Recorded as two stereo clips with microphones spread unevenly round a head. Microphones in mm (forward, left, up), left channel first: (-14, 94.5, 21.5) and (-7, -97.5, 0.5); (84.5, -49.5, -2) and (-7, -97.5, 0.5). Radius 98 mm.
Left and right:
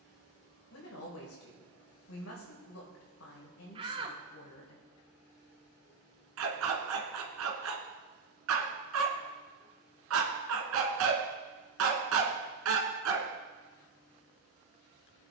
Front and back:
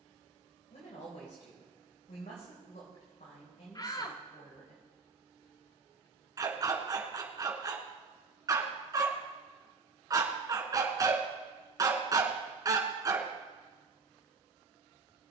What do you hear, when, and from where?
0.7 s a woman speaking: 75° left, 4.5 m
3.8 s a shout: 25° right, 1.7 m
6.4 s a dog barking: 100° right, 2.5 m